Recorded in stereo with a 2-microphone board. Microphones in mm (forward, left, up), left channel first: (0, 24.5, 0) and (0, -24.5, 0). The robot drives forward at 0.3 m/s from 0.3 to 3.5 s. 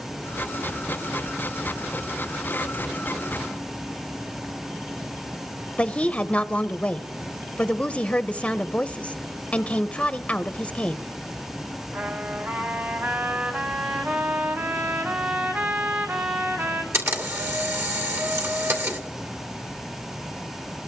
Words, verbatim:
But he had not long to wait, for the Woozy heard the sound of voices and came trotting out of his cave.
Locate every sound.
5.8 s a woman speaking: 25° left (ahead or behind), 0.5 m
11.9 s a trumpet: 60° right (ahead or behind), 3.5 m
16.9 s a camera shutter: 70° right (ahead or behind), 2.5 m